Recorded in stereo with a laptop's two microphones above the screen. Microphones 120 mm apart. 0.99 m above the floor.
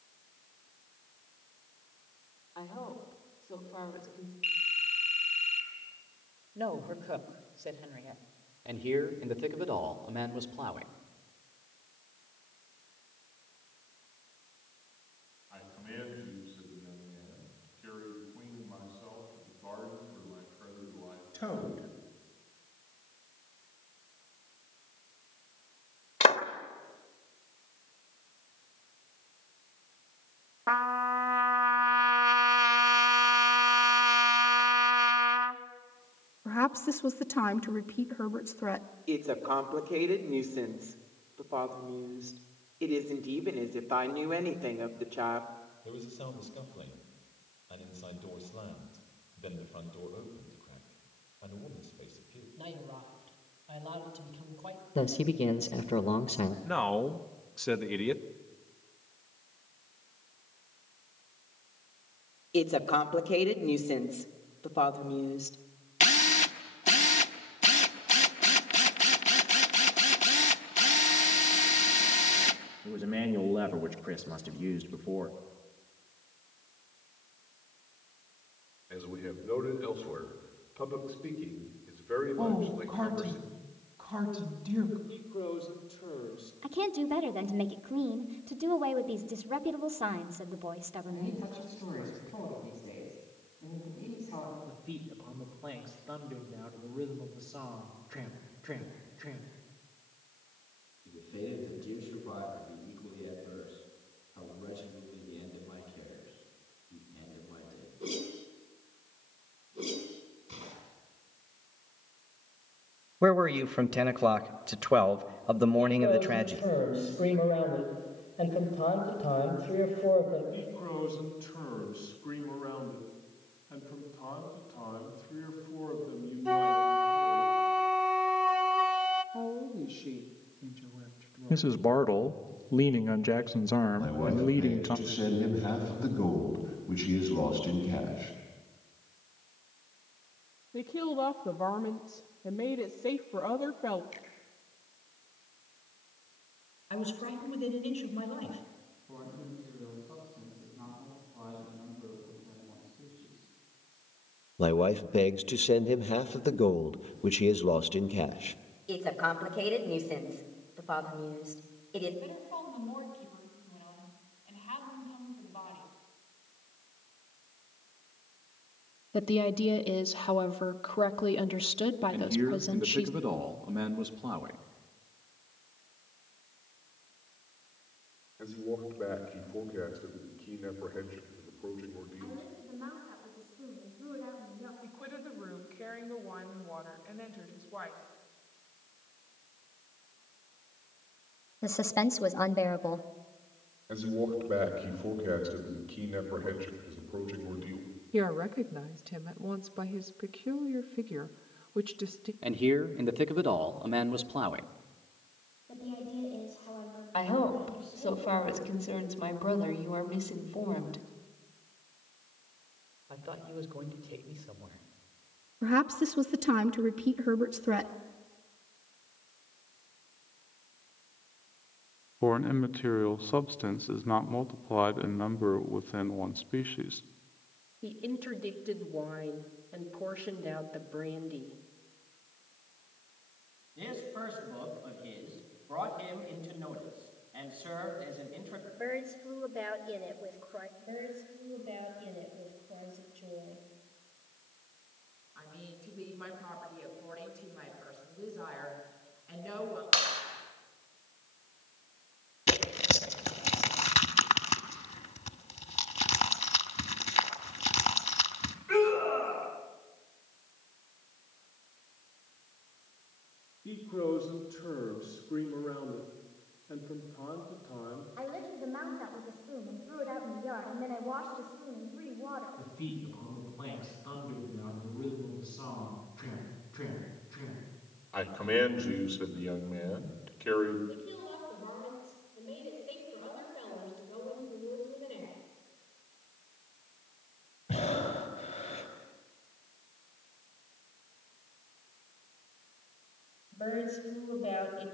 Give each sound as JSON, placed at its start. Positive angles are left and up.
{"t": 2.5, "sound": "a woman speaking", "side_deg": 35, "distance_m": 3.5}
{"t": 4.4, "sound": "a phone ringing", "side_deg": 60, "distance_m": 5.0}
{"t": 6.5, "sound": "a woman speaking", "side_deg": -70, "distance_m": 1.6}
{"t": 8.7, "sound": "a man speaking", "side_deg": -75, "distance_m": 1.6}
{"t": 15.5, "sound": "a man speaking", "side_deg": -15, "distance_m": 7.0}
{"t": 21.3, "sound": "a man speaking", "side_deg": 15, "distance_m": 5.5}
{"t": 26.2, "sound": "a clap", "side_deg": 80, "distance_m": 1.4}
{"t": 30.7, "sound": "a trumpet", "side_deg": -30, "distance_m": 0.5}
{"t": 36.5, "sound": "a woman speaking", "side_deg": 20, "distance_m": 0.7}
{"t": 39.1, "sound": "a woman speaking", "side_deg": -70, "distance_m": 2.5}
{"t": 45.8, "sound": "a man speaking", "side_deg": 60, "distance_m": 4.5}
{"t": 52.6, "sound": "a man speaking", "side_deg": -80, "distance_m": 4.5}
{"t": 55.0, "sound": "a man speaking", "side_deg": 60, "distance_m": 1.0}
{"t": 56.6, "sound": "a man speaking", "side_deg": 5, "distance_m": 0.6}
{"t": 62.5, "sound": "a woman speaking", "side_deg": 65, "distance_m": 1.2}
{"t": 66.0, "sound": "a drill", "side_deg": 80, "distance_m": 0.7}
{"t": 72.8, "sound": "a man speaking", "side_deg": -20, "distance_m": 1.1}
{"t": 78.9, "sound": "a man speaking", "side_deg": -10, "distance_m": 3.5}
{"t": 82.4, "sound": "a woman speaking", "side_deg": -45, "distance_m": 4.0}
{"t": 85.1, "sound": "a man speaking", "side_deg": 50, "distance_m": 2.5}
{"t": 86.6, "sound": "a woman speaking", "side_deg": -60, "distance_m": 1.2}
{"t": 91.1, "sound": "a man speaking", "side_deg": 35, "distance_m": 6.5}
{"t": 94.7, "sound": "a man speaking", "side_deg": -30, "distance_m": 2.5}
{"t": 101.0, "sound": "a man speaking", "side_deg": 30, "distance_m": 10.0}
{"t": 108.0, "sound": "a whoosh", "side_deg": -90, "distance_m": 6.5}
{"t": 113.2, "sound": "a man speaking", "side_deg": -30, "distance_m": 0.7}
{"t": 115.8, "sound": "a man speaking", "side_deg": 70, "distance_m": 3.0}
{"t": 120.5, "sound": "a man speaking", "side_deg": 20, "distance_m": 5.5}
{"t": 126.5, "sound": "a flute", "side_deg": -10, "distance_m": 1.0}
{"t": 129.3, "sound": "a woman speaking", "side_deg": -35, "distance_m": 1.6}
{"t": 131.5, "sound": "a man speaking", "side_deg": 30, "distance_m": 0.5}
{"t": 134.0, "sound": "a man speaking", "side_deg": 20, "distance_m": 5.5}
{"t": 140.7, "sound": "a woman speaking", "side_deg": 30, "distance_m": 0.6}
{"t": 144.1, "sound": "a finger snap", "side_deg": 70, "distance_m": 6.0}
{"t": 146.9, "sound": "a man speaking", "side_deg": 75, "distance_m": 4.5}
{"t": 149.1, "sound": "a man speaking", "side_deg": -30, "distance_m": 9.5}
{"t": 154.6, "sound": "a man speaking", "side_deg": 70, "distance_m": 0.8}
{"t": 158.9, "sound": "a woman speaking", "side_deg": -5, "distance_m": 3.0}
{"t": 162.2, "sound": "a woman speaking", "side_deg": 70, "distance_m": 5.0}
{"t": 169.1, "sound": "a woman speaking", "side_deg": 50, "distance_m": 0.7}
{"t": 172.1, "sound": "a man speaking", "side_deg": -35, "distance_m": 1.1}
{"t": 178.4, "sound": "a man speaking", "side_deg": 5, "distance_m": 2.0}
{"t": 182.2, "sound": "a woman speaking", "side_deg": -55, "distance_m": 9.0}
{"t": 184.8, "sound": "a woman speaking", "side_deg": -10, "distance_m": 4.5}
{"t": 191.6, "sound": "a woman speaking", "side_deg": 25, "distance_m": 0.9}
{"t": 193.9, "sound": "a man speaking", "side_deg": -60, "distance_m": 3.0}
{"t": 198.1, "sound": "a woman speaking", "side_deg": -50, "distance_m": 0.7}
{"t": 202.4, "sound": "a man speaking", "side_deg": -55, "distance_m": 0.9}
{"t": 205.7, "sound": "a woman speaking", "side_deg": 40, "distance_m": 4.5}
{"t": 207.1, "sound": "a woman speaking", "side_deg": 65, "distance_m": 2.5}
{"t": 213.1, "sound": "a man speaking", "side_deg": -80, "distance_m": 3.5}
{"t": 215.6, "sound": "a woman speaking", "side_deg": -80, "distance_m": 0.8}
{"t": 222.2, "sound": "a man speaking", "side_deg": 15, "distance_m": 0.5}
{"t": 227.8, "sound": "a woman speaking", "side_deg": -15, "distance_m": 1.9}
{"t": 233.8, "sound": "a man speaking", "side_deg": -50, "distance_m": 6.0}
{"t": 238.7, "sound": "a woman speaking", "side_deg": -25, "distance_m": 2.5}
{"t": 240.8, "sound": "a woman speaking", "side_deg": -70, "distance_m": 6.5}
{"t": 245.3, "sound": "a woman speaking", "side_deg": -20, "distance_m": 8.0}
{"t": 249.9, "sound": "a clap", "side_deg": -80, "distance_m": 3.0}
{"t": 252.5, "sound": "tearing paper", "side_deg": 70, "distance_m": 1.0}
{"t": 258.7, "sound": "a scream", "side_deg": 0, "distance_m": 9.0}
{"t": 263.6, "sound": "a man speaking", "side_deg": 25, "distance_m": 2.5}
{"t": 268.2, "sound": "a woman speaking", "side_deg": -40, "distance_m": 4.5}
{"t": 272.6, "sound": "a man speaking", "side_deg": 10, "distance_m": 10.0}
{"t": 278.1, "sound": "a man speaking", "side_deg": 5, "distance_m": 3.0}
{"t": 280.9, "sound": "a woman speaking", "side_deg": 55, "distance_m": 10.0}
{"t": 287.7, "sound": "breathing", "side_deg": 70, "distance_m": 4.5}
{"t": 293.5, "sound": "a woman speaking", "side_deg": 60, "distance_m": 7.5}